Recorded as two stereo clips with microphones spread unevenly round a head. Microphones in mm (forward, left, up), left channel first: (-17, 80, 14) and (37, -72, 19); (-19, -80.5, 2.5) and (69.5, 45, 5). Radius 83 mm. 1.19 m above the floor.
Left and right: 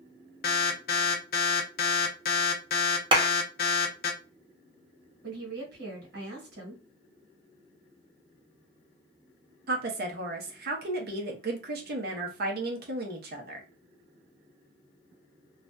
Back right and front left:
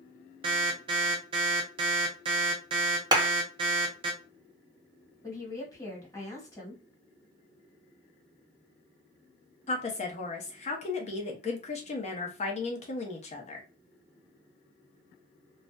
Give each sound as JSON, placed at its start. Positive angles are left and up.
{"t": 0.4, "sound": "an alarm", "azimuth_deg": 115, "distance_m": 0.6}
{"t": 3.1, "sound": "a clap", "azimuth_deg": -10, "distance_m": 0.8}
{"t": 5.2, "sound": "a woman speaking", "azimuth_deg": -60, "distance_m": 1.4}
{"t": 9.7, "sound": "a woman speaking", "azimuth_deg": -85, "distance_m": 0.8}